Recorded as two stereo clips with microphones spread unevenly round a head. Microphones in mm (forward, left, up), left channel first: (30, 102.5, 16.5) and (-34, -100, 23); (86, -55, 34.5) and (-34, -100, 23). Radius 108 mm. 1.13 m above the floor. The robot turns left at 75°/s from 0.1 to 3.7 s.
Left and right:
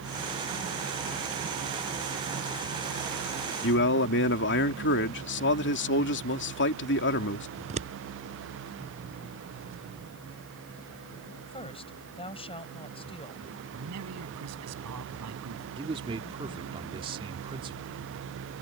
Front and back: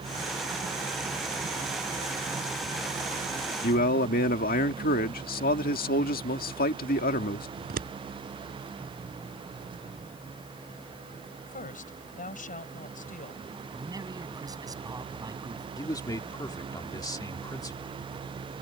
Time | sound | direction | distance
3.6 | a man speaking | 40° left | ?
7.6 | scissors | 170° right | ?
11.5 | a woman speaking | 5° left | ?
13.7 | a man speaking | 100° right | ?
15.8 | a man speaking | 40° right | ?